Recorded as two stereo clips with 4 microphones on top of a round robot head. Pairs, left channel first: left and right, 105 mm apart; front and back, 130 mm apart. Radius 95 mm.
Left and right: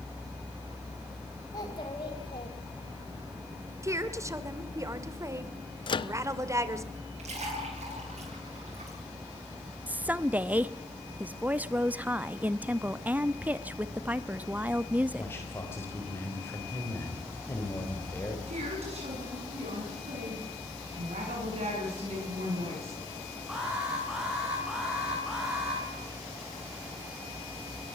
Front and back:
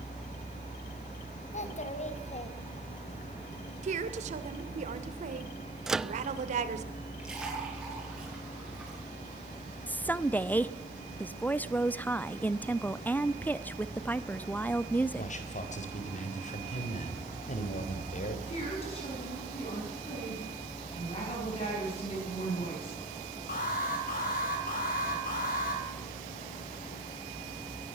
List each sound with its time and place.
1.5 s a child speaking: 25° left, 3 m; by 3.1 s 40° left, 2 m
3.8 s a woman speaking: 150° right, 2.5 m
5.9 s a microwave: 95° left, 0.8 m
7.2 s a splash: 95° right, 8.5 m
9.9 s a woman speaking: 50° right, 0.7 m
15.2 s a man speaking: 20° left, 4 m
18.5 s a woman speaking: 55° right, 7.5 m
23.5 s an alarm: 5° right, 7 m